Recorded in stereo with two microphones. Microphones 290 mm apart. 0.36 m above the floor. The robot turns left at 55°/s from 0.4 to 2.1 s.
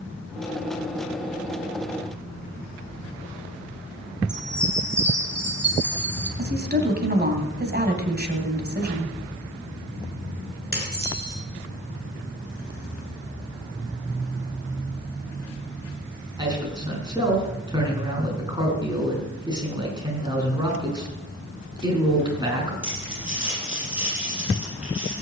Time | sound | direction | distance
4.3 | a chime | 40° right (ahead or behind) | 1.5 m
6.4 | a woman speaking | 35° right (ahead or behind) | 2 m
10.7 | dishes clattering | 35° right (ahead or behind) | 3 m
16.4 | a man speaking | 15° right (ahead or behind) | 4.5 m
22.8 | crumpling | 5° right (ahead or behind) | 7 m